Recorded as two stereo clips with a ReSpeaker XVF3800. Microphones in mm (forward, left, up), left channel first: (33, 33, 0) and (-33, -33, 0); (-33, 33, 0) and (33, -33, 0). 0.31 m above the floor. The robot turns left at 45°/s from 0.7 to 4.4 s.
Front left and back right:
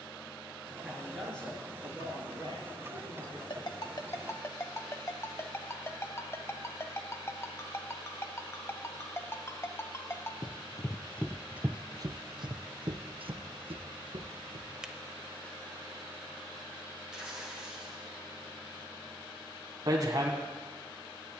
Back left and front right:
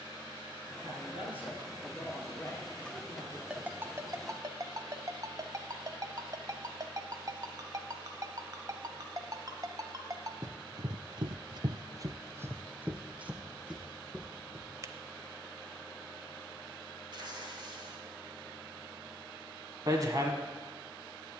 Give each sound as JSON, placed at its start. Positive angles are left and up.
{"t": 0.8, "sound": "a man speaking", "azimuth_deg": 150, "distance_m": 4.5}
{"t": 3.5, "sound": "a ringtone", "azimuth_deg": 30, "distance_m": 1.2}
{"t": 10.4, "sound": "running footsteps", "azimuth_deg": 5, "distance_m": 0.8}
{"t": 14.8, "sound": "a finger snap", "azimuth_deg": -60, "distance_m": 0.8}
{"t": 17.1, "sound": "tearing paper", "azimuth_deg": -55, "distance_m": 2.5}
{"t": 19.9, "sound": "hammering", "azimuth_deg": -90, "distance_m": 1.9}